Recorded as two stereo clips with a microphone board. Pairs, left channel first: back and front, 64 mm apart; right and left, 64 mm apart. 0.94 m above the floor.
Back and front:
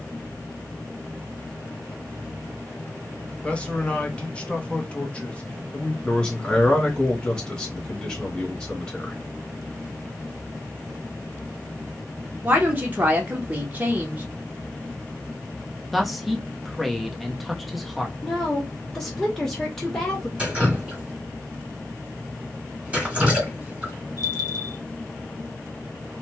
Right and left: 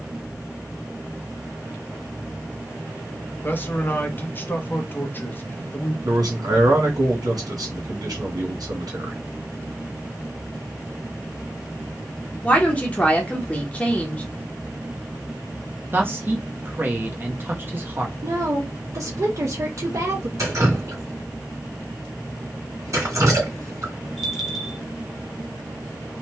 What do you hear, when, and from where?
3.4 s a man speaking: 120° right, 0.7 m
6.0 s a man speaking: 105° left, 1.6 m
12.4 s a woman speaking: 40° right, 0.8 m
15.9 s a man speaking: 90° left, 0.8 m
18.2 s a woman speaking: 100° left, 0.6 m
20.4 s dripping: 65° left, 1.6 m
24.2 s a bell: 175° left, 0.9 m